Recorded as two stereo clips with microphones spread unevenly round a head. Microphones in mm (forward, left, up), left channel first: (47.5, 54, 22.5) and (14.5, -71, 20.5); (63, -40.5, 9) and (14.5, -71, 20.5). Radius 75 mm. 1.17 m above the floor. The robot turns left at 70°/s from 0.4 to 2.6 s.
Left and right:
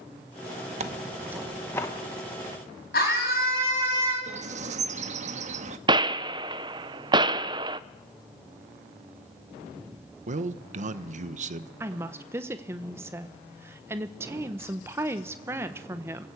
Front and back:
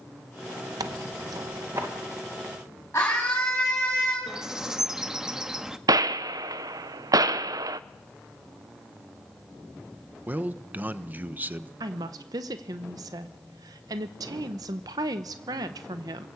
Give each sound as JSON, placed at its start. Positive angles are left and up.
{"t": 0.8, "sound": "tearing paper", "azimuth_deg": -145, "distance_m": 1.3}
{"t": 2.9, "sound": "a scream", "azimuth_deg": 110, "distance_m": 8.5}
{"t": 4.3, "sound": "a bird", "azimuth_deg": -70, "distance_m": 1.0}
{"t": 5.9, "sound": "a gunshot", "azimuth_deg": -155, "distance_m": 0.5}
{"t": 10.3, "sound": "a man speaking", "azimuth_deg": -85, "distance_m": 1.0}
{"t": 11.8, "sound": "a woman speaking", "azimuth_deg": -175, "distance_m": 0.9}